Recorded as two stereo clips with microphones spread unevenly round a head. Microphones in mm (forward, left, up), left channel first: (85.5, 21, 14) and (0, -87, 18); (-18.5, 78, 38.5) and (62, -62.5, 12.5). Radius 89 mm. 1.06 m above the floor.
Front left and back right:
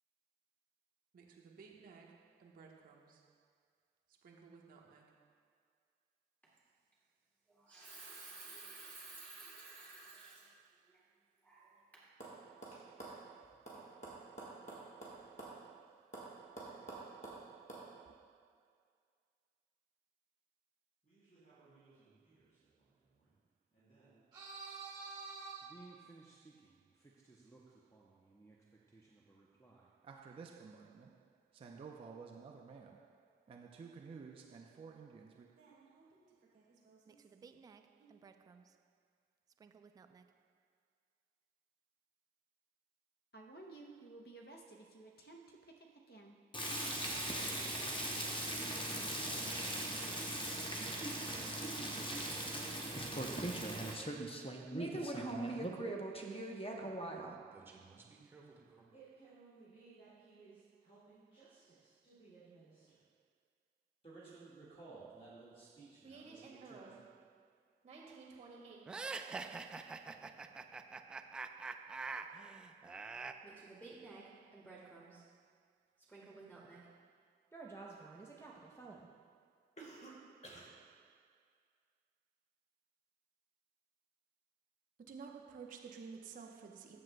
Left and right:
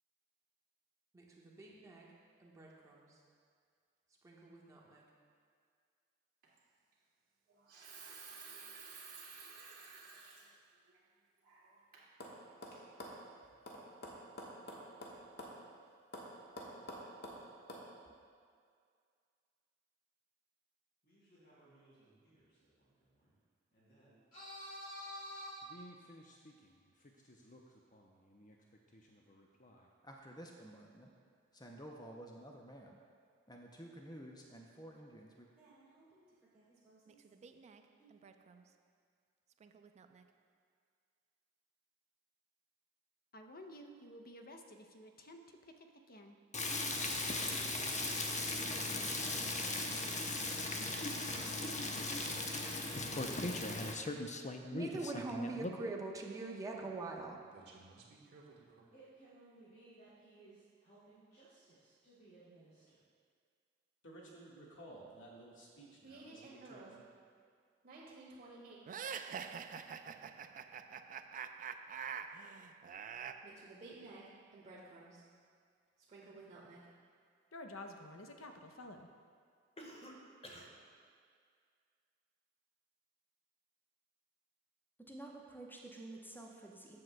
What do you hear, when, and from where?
1.1 s a woman speaking: 125° right, 1.1 m
6.4 s a running tap: 30° right, 2 m
12.2 s tapping: 95° left, 1.2 m
18.1 s knocking: 135° right, 0.6 m
21.0 s a man speaking: 90° left, 2.5 m
24.3 s a scream: 165° left, 1.2 m
25.6 s a man speaking: 105° left, 0.6 m
30.0 s a man speaking: 170° right, 0.5 m
35.6 s a woman speaking: 140° right, 3 m
37.1 s a woman speaking: 70° right, 0.5 m
43.3 s a woman speaking: 85° left, 0.6 m
46.5 s boiling: 85° left, 0.7 m
53.0 s a man speaking: 80° left, 0.6 m
54.7 s a woman speaking: 5° left, 1.0 m
57.5 s a man speaking: 55° right, 1.7 m
58.9 s a woman speaking: 95° left, 2.5 m
64.0 s a man speaking: 110° left, 1.6 m
66.0 s a woman speaking: 90° right, 2 m
68.9 s laughter: 45° right, 0.5 m
73.4 s a woman speaking: 25° right, 1.4 m
77.5 s a woman speaking: 130° left, 0.6 m
79.8 s a cough: 65° left, 1.2 m
85.0 s a woman speaking: 155° right, 0.8 m